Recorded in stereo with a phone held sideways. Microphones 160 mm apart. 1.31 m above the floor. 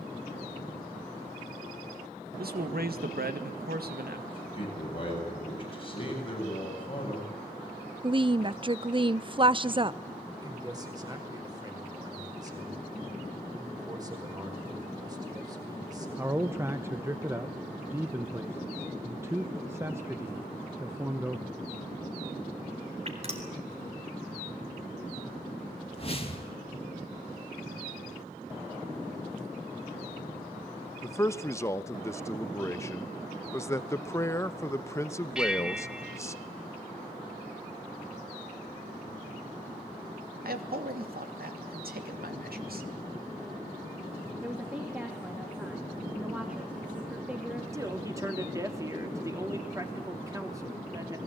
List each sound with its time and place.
2.4 s a man speaking: 75° right (ahead or behind), 2.0 m
4.3 s a man speaking: 35° left (ahead or behind), 8.5 m
8.0 s a woman speaking: 30° right (ahead or behind), 0.6 m
10.2 s a man speaking: 25° right (ahead or behind), 5 m
16.2 s a man speaking: 15° right (ahead or behind), 1.0 m
23.1 s dripping: 40° right (ahead or behind), 4 m
26.0 s a whoosh: 35° left (ahead or behind), 2.5 m
31.0 s a man speaking: 20° left (ahead or behind), 1.0 m
35.4 s a bell: 5° right (ahead or behind), 1.0 m
40.4 s a man speaking: 70° right (ahead or behind), 2.5 m
44.4 s a woman speaking: 10° right (ahead or behind), 3 m
47.7 s a man speaking: 20° right (ahead or behind), 3 m